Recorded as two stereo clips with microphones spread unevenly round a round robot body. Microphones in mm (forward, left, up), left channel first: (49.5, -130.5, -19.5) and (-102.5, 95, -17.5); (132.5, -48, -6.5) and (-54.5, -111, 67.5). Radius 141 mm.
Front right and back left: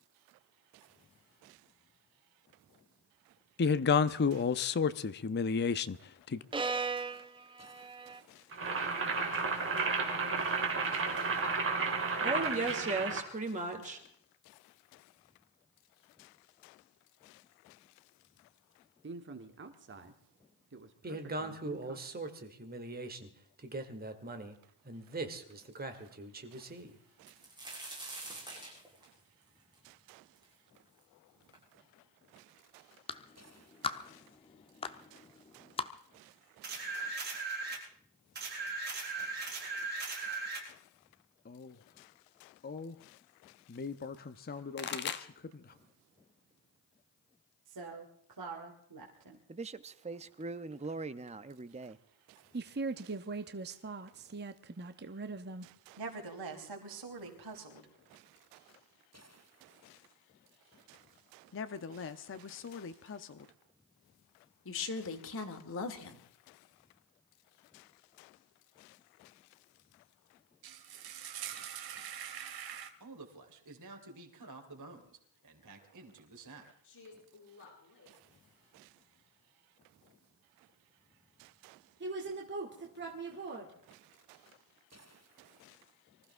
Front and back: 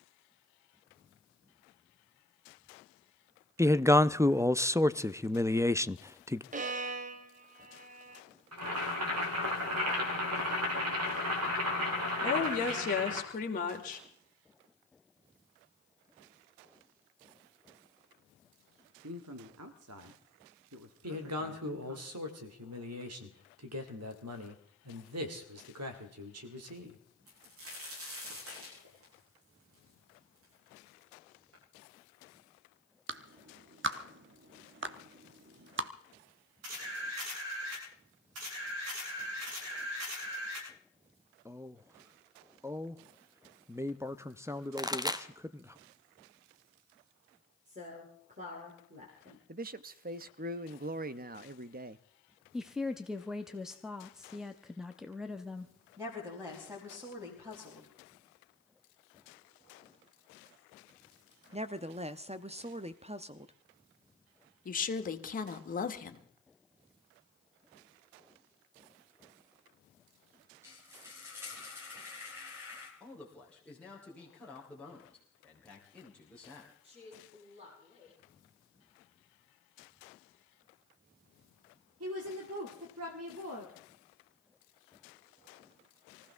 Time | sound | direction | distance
3.6 | a man speaking | 65° right | 0.6 m
6.5 | a violin | 165° right | 0.6 m
8.5 | boiling | 165° left | 3 m
12.2 | a woman speaking | 60° left | 2.5 m
19.0 | a man speaking | 170° left | 1.4 m
21.0 | a man speaking | straight behind | 2 m
27.3 | a crack | 160° right | 8 m
33.1 | a clap | 125° right | 1.0 m
36.6 | a camera shutter | 175° left | 8.5 m
41.5 | a man speaking | 60° right | 0.7 m
44.8 | a pop | 75° right | 1.0 m
47.6 | a woman speaking | 130° left | 2.5 m
49.5 | a man speaking | 160° left | 0.5 m
52.5 | a woman speaking | 90° left | 0.7 m
56.0 | a woman speaking | 115° left | 4.5 m
61.5 | a woman speaking | 90° right | 0.8 m
64.7 | a woman speaking | 10° right | 1.9 m
70.6 | frying | 115° left | 1.9 m
73.0 | a man speaking | 95° left | 3 m
76.8 | a woman speaking | 100° right | 8 m
82.0 | a woman speaking | 170° left | 2 m